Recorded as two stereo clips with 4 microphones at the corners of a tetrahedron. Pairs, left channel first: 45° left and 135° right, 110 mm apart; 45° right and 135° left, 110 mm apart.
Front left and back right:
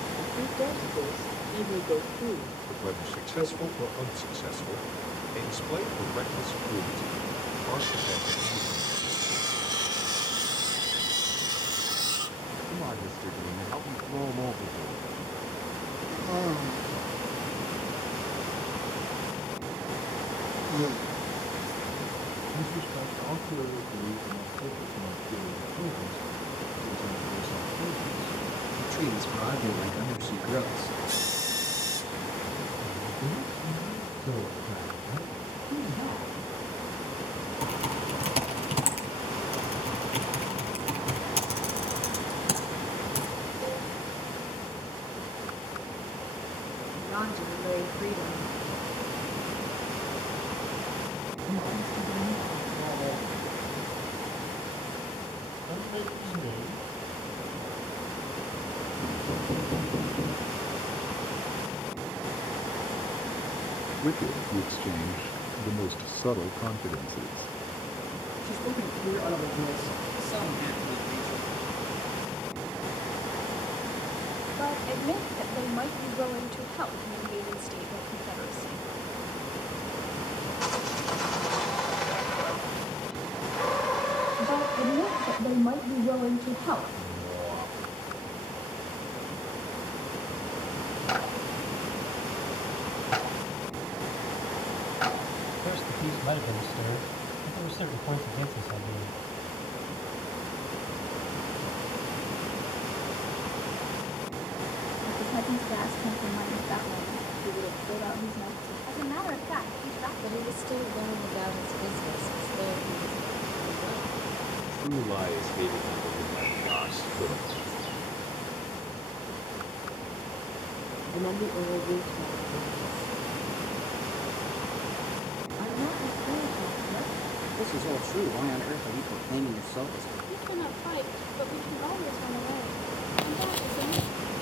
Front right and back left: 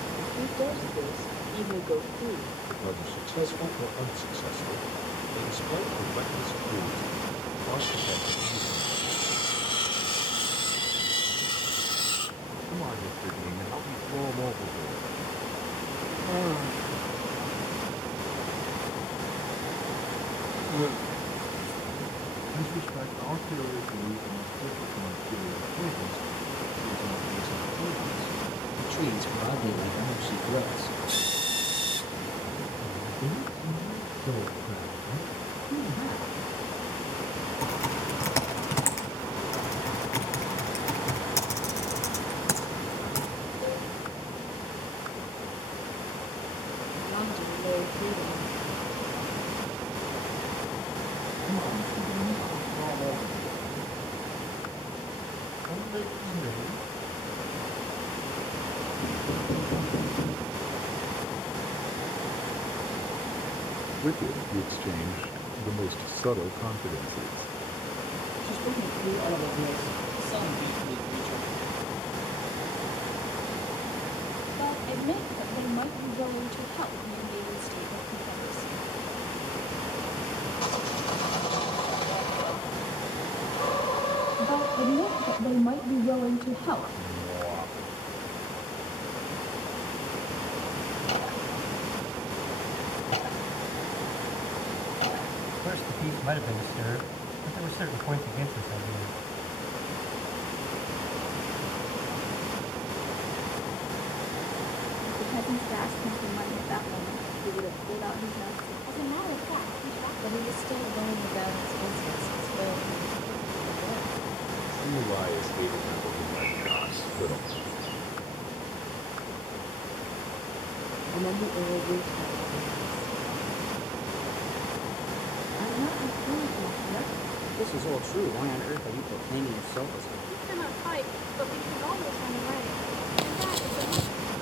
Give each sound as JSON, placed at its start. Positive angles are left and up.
{"t": 0.2, "sound": "a woman speaking", "azimuth_deg": 170, "distance_m": 1.8}
{"t": 2.7, "sound": "a man speaking", "azimuth_deg": -45, "distance_m": 1.9}
{"t": 7.8, "sound": "cutlery clinking", "azimuth_deg": -85, "distance_m": 1.0}
{"t": 12.7, "sound": "a man speaking", "azimuth_deg": -165, "distance_m": 0.9}
{"t": 16.1, "sound": "a cough", "azimuth_deg": -170, "distance_m": 1.2}
{"t": 22.4, "sound": "a man speaking", "azimuth_deg": -130, "distance_m": 3.5}
{"t": 28.8, "sound": "a man speaking", "azimuth_deg": -70, "distance_m": 6.5}
{"t": 31.1, "sound": "a drill", "azimuth_deg": 175, "distance_m": 2.0}
{"t": 32.8, "sound": "a man speaking", "azimuth_deg": -100, "distance_m": 5.5}
{"t": 37.6, "sound": "typing on a keyboard", "azimuth_deg": -110, "distance_m": 3.5}
{"t": 43.6, "sound": "a cowbell", "azimuth_deg": -80, "distance_m": 5.0}
{"t": 47.0, "sound": "a woman speaking", "azimuth_deg": -65, "distance_m": 5.0}
{"t": 51.5, "sound": "a man speaking", "azimuth_deg": -120, "distance_m": 9.5}
{"t": 55.7, "sound": "a man speaking", "azimuth_deg": -165, "distance_m": 3.5}
{"t": 59.0, "sound": "knocking", "azimuth_deg": -65, "distance_m": 3.0}
{"t": 64.0, "sound": "a man speaking", "azimuth_deg": 95, "distance_m": 0.7}
{"t": 68.4, "sound": "a man speaking", "azimuth_deg": -80, "distance_m": 9.5}
{"t": 74.5, "sound": "a woman speaking", "azimuth_deg": -50, "distance_m": 2.5}
{"t": 80.6, "sound": "sawing", "azimuth_deg": -45, "distance_m": 2.5}
{"t": 84.4, "sound": "a woman speaking", "azimuth_deg": -85, "distance_m": 3.5}
{"t": 87.0, "sound": "a man speaking", "azimuth_deg": -165, "distance_m": 1.9}
{"t": 91.1, "sound": "a clap", "azimuth_deg": -40, "distance_m": 5.0}
{"t": 95.6, "sound": "a man speaking", "azimuth_deg": 65, "distance_m": 2.5}
{"t": 105.0, "sound": "a woman speaking", "azimuth_deg": 10, "distance_m": 1.0}
{"t": 108.9, "sound": "a woman speaking", "azimuth_deg": -35, "distance_m": 3.5}
{"t": 110.2, "sound": "a woman speaking", "azimuth_deg": -100, "distance_m": 2.0}
{"t": 114.6, "sound": "a man speaking", "azimuth_deg": -80, "distance_m": 1.6}
{"t": 116.4, "sound": "a bird", "azimuth_deg": -150, "distance_m": 6.0}
{"t": 121.1, "sound": "a woman speaking", "azimuth_deg": -10, "distance_m": 1.5}
{"t": 125.6, "sound": "a woman speaking", "azimuth_deg": -110, "distance_m": 3.0}
{"t": 127.5, "sound": "a man speaking", "azimuth_deg": -90, "distance_m": 1.3}
{"t": 130.3, "sound": "a woman speaking", "azimuth_deg": 30, "distance_m": 1.7}
{"t": 133.2, "sound": "running footsteps", "azimuth_deg": 120, "distance_m": 0.8}